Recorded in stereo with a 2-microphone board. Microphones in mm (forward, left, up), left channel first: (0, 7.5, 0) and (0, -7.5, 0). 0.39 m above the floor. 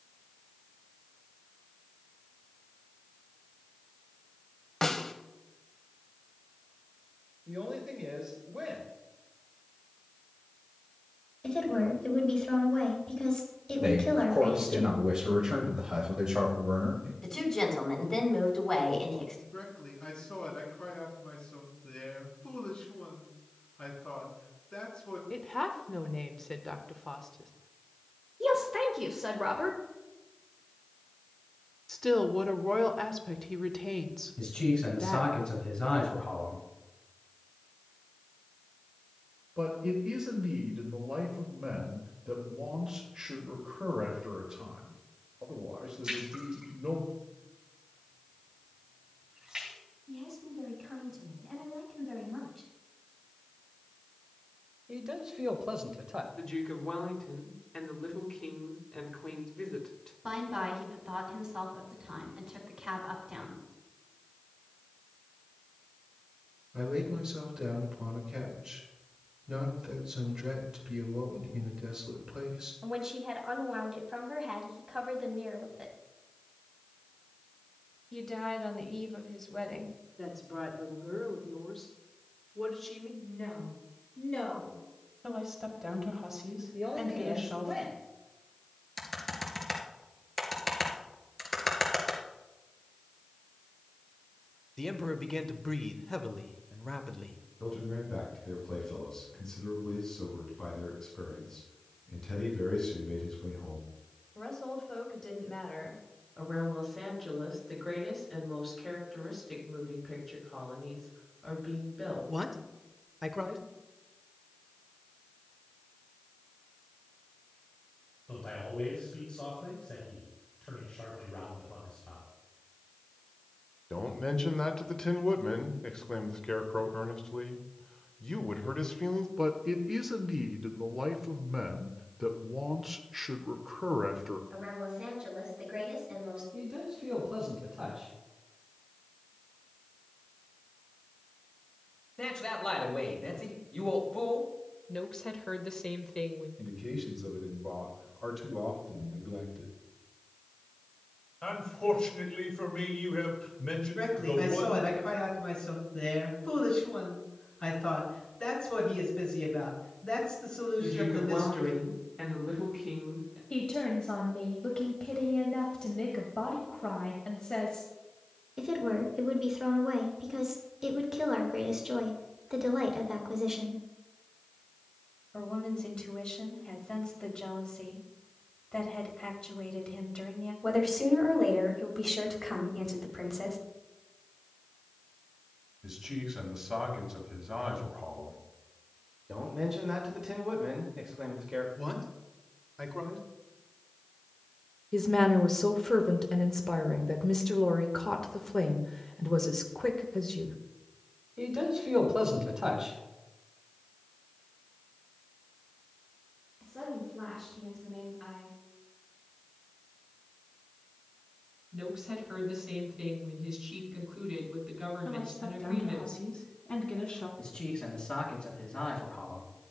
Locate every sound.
4.8 s a snare drum: 30° left (ahead or behind), 0.9 m
7.5 s a woman speaking: 40° right (ahead or behind), 1.6 m
11.4 s a woman speaking: 55° left (ahead or behind), 3 m
13.8 s a man speaking: 55° right (ahead or behind), 1.7 m
17.2 s a woman speaking: 30° left (ahead or behind), 2.5 m
19.5 s a man speaking: 75° left (ahead or behind), 3.5 m
25.3 s a woman speaking: 20° left (ahead or behind), 0.9 m
28.4 s a woman speaking: 15° right (ahead or behind), 1.1 m
31.9 s a woman speaking: 15° left (ahead or behind), 0.8 m
34.4 s a man speaking: 60° left (ahead or behind), 4.5 m
39.6 s a man speaking: 45° right (ahead or behind), 1.6 m
46.0 s a splash: 45° right (ahead or behind), 5 m
50.1 s a woman speaking: centre (ahead or behind), 5 m
54.9 s a man speaking: 50° right (ahead or behind), 1.3 m
56.3 s a woman speaking: 40° left (ahead or behind), 1.7 m
60.2 s a woman speaking: 55° right (ahead or behind), 3 m
66.7 s a man speaking: 55° right (ahead or behind), 2.5 m
72.8 s a woman speaking: 35° right (ahead or behind), 2 m
78.1 s a woman speaking: 25° left (ahead or behind), 1.7 m
80.2 s a woman speaking: 5° left (ahead or behind), 1.4 m
83.2 s a woman speaking: 75° left (ahead or behind), 5 m
85.2 s a woman speaking: 30° right (ahead or behind), 2 m
86.7 s a woman speaking: 20° right (ahead or behind), 1.5 m
89.0 s typing on a keyboard: 5° left (ahead or behind), 1.5 m
94.8 s a man speaking: 15° left (ahead or behind), 0.9 m
97.6 s a man speaking: 35° left (ahead or behind), 5.5 m
104.3 s a woman speaking: 40° left (ahead or behind), 2.5 m
106.4 s a woman speaking: 5° left (ahead or behind), 4.5 m
112.3 s a man speaking: 10° right (ahead or behind), 0.8 m
118.3 s a man speaking: 75° left (ahead or behind), 4.5 m
123.9 s a man speaking: 35° left (ahead or behind), 1.0 m
129.4 s a man speaking: 15° right (ahead or behind), 0.8 m
134.5 s a woman speaking: 55° right (ahead or behind), 5.5 m
136.5 s a man speaking: 40° right (ahead or behind), 4 m
142.2 s a man speaking: 50° left (ahead or behind), 2.0 m
144.9 s a woman speaking: 40° left (ahead or behind), 1.0 m
146.6 s a man speaking: 10° right (ahead or behind), 1.9 m
151.4 s a man speaking: 55° left (ahead or behind), 2.5 m
153.9 s a man speaking: 65° left (ahead or behind), 5.5 m
160.8 s a woman speaking: 5° right (ahead or behind), 2.0 m
163.5 s a woman speaking: 60° left (ahead or behind), 1.6 m
168.6 s a woman speaking: 30° right (ahead or behind), 1.2 m
175.3 s a woman speaking: 55° left (ahead or behind), 2 m
180.6 s a woman speaking: 5° left (ahead or behind), 2.5 m
185.8 s a man speaking: 30° right (ahead or behind), 2.5 m
189.3 s a man speaking: 35° right (ahead or behind), 1.5 m
191.8 s a man speaking: 5° right (ahead or behind), 1.6 m
194.9 s a woman speaking: 20° left (ahead or behind), 1.1 m
201.4 s a man speaking: 40° right (ahead or behind), 2.5 m
206.6 s a woman speaking: 5° left (ahead or behind), 4.5 m
211.7 s a woman speaking: 35° right (ahead or behind), 4.5 m
215.1 s a woman speaking: 75° left (ahead or behind), 3 m
217.4 s a man speaking: 70° left (ahead or behind), 3 m